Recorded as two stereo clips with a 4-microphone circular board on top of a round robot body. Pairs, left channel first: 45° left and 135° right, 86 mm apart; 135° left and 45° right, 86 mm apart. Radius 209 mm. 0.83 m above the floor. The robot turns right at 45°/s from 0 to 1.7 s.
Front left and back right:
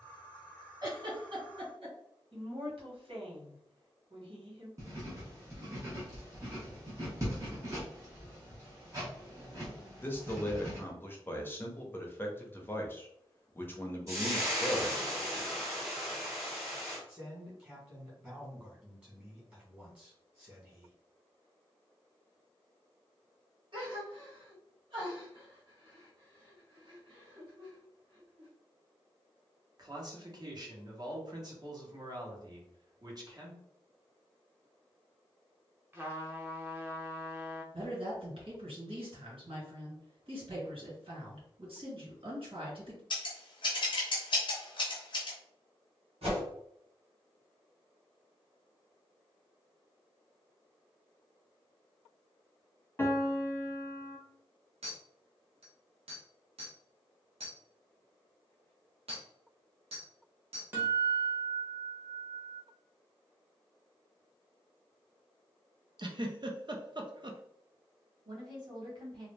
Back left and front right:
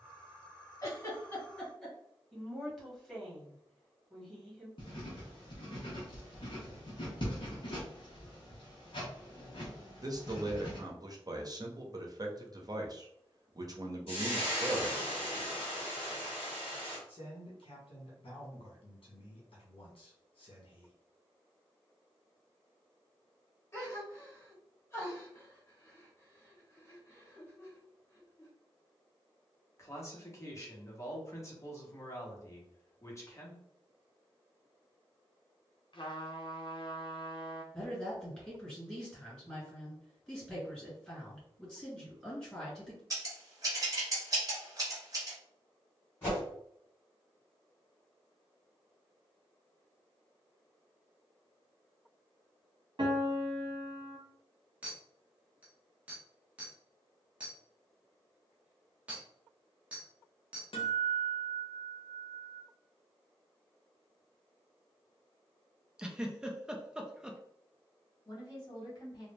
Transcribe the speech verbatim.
Immortal fame when he him This delay accomplished by a simple but effective device, which when the balloon explodes, "Send Captain Baumgarten to me at once," said he. Classification of all principles of morality which can Better that than papers these times, my friend. These papers, if found, would send you untried to the One of his older companions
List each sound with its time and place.
0.8 s a giggle: straight behind, 1.7 m; by 2.0 s 140° right, 1.7 m
2.3 s a woman speaking: 140° right, 1.5 m
4.8 s writing: 165° left, 0.5 m
10.0 s a man speaking: 15° right, 0.9 m
14.1 s frying: 165° left, 1.4 m
17.1 s a man speaking: 155° left, 1.3 m
23.7 s a gasp: 165° right, 1.4 m
29.8 s a man speaking: 175° right, 1.2 m
35.9 s a trumpet: 160° left, 0.9 m
37.7 s a woman speaking: 140° right, 1.7 m
43.1 s scissors: 10° left, 0.6 m
46.2 s a whoosh: 155° right, 1.5 m
53.0 s a piano: 20° right, 1.0 m
54.8 s a clink: 120° right, 0.6 m
60.7 s a guitar: 155° left, 0.9 m
66.0 s a giggle: 125° right, 0.7 m
68.2 s a woman speaking: straight behind, 1.4 m